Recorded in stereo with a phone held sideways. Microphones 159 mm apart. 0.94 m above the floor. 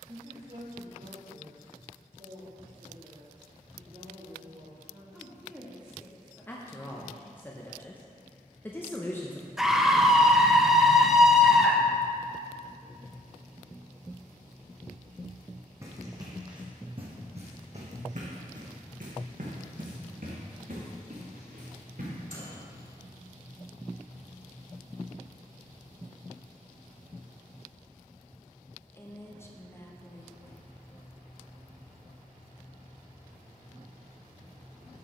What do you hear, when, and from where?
0.1 s a woman speaking: 40° right (ahead or behind), 1.1 m; by 5.0 s 55° right (ahead or behind), 3 m
5.1 s a woman speaking: 5° right (ahead or behind), 1.2 m
6.5 s a man speaking: 15° left (ahead or behind), 0.6 m
9.6 s a scream: 5° right (ahead or behind), 0.7 m
15.8 s running footsteps: 20° right (ahead or behind), 1.7 m; by 22.2 s 70° right (ahead or behind), 3.5 m
22.3 s a microwave: 55° left (ahead or behind), 2.5 m
28.9 s a woman speaking: 15° left (ahead or behind), 0.8 m